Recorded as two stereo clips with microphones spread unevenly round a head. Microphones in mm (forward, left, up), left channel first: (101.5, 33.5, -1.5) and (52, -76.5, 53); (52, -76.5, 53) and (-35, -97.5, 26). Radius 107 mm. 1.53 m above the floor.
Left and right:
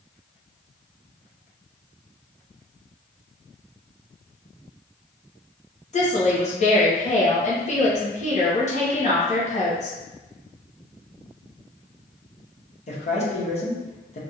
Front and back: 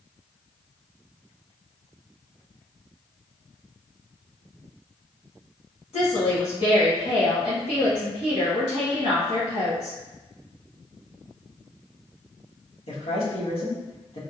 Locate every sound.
5.9 s a woman speaking: 35° left, 1.2 m
12.9 s a man speaking: 50° left, 1.6 m